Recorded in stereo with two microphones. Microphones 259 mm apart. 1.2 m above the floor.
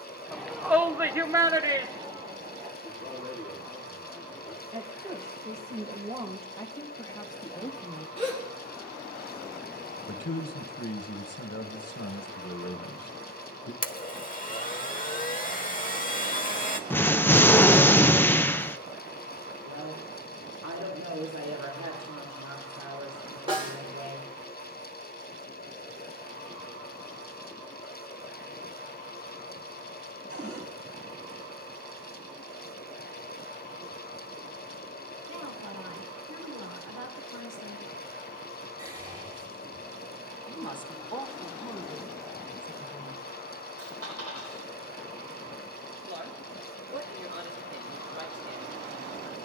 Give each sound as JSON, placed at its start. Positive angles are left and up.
{"t": 0.3, "sound": "a shout", "side_deg": 5, "distance_m": 0.5}
{"t": 2.8, "sound": "a man speaking", "side_deg": -40, "distance_m": 9.0}
{"t": 4.7, "sound": "a woman speaking", "side_deg": -25, "distance_m": 1.9}
{"t": 6.6, "sound": "a woman speaking", "side_deg": 15, "distance_m": 1.4}
{"t": 8.2, "sound": "a gasp", "side_deg": -20, "distance_m": 5.5}
{"t": 10.1, "sound": "a man speaking", "side_deg": 70, "distance_m": 1.3}
{"t": 13.8, "sound": "a blender", "side_deg": 30, "distance_m": 1.2}
{"t": 16.9, "sound": "an explosion", "side_deg": 10, "distance_m": 0.6}
{"t": 19.6, "sound": "a woman speaking", "side_deg": -80, "distance_m": 2.5}
{"t": 23.5, "sound": "a snare drum", "side_deg": -20, "distance_m": 4.5}
{"t": 30.3, "sound": "a cupboard door", "side_deg": -60, "distance_m": 9.5}
{"t": 35.3, "sound": "a woman speaking", "side_deg": -85, "distance_m": 4.5}
{"t": 38.8, "sound": "whispering", "side_deg": -15, "distance_m": 4.0}
{"t": 40.5, "sound": "a woman speaking", "side_deg": 20, "distance_m": 1.5}
{"t": 43.8, "sound": "a dropped coin", "side_deg": -70, "distance_m": 8.5}
{"t": 46.1, "sound": "a man speaking", "side_deg": -40, "distance_m": 3.0}